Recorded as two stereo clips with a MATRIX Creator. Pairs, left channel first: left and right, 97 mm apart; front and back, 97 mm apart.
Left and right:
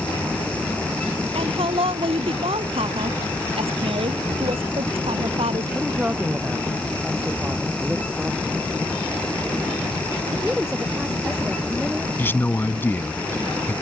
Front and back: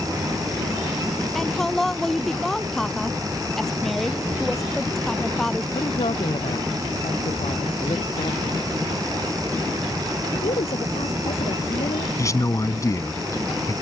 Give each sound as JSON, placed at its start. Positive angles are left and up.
{"t": 1.4, "sound": "a woman speaking", "azimuth_deg": -85}
{"t": 5.8, "sound": "a woman speaking", "azimuth_deg": -15}
{"t": 10.3, "sound": "a woman speaking", "azimuth_deg": -10}
{"t": 12.2, "sound": "a man speaking", "azimuth_deg": 35}